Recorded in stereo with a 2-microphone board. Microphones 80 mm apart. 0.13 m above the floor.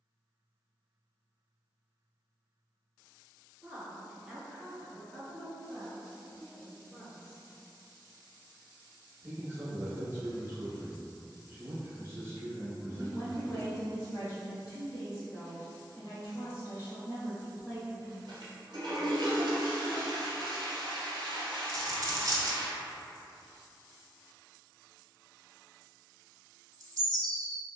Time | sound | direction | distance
3.6 | a woman speaking | 15° right (ahead or behind) | 1.4 m
9.2 | a man speaking | 30° right (ahead or behind) | 1.3 m
13.0 | a woman speaking | 40° left (ahead or behind) | 1.5 m
18.3 | a toilet flushing | 65° right (ahead or behind) | 1.2 m
21.7 | a dropped coin | 50° right (ahead or behind) | 0.7 m
26.7 | a bird | 50° right (ahead or behind) | 0.9 m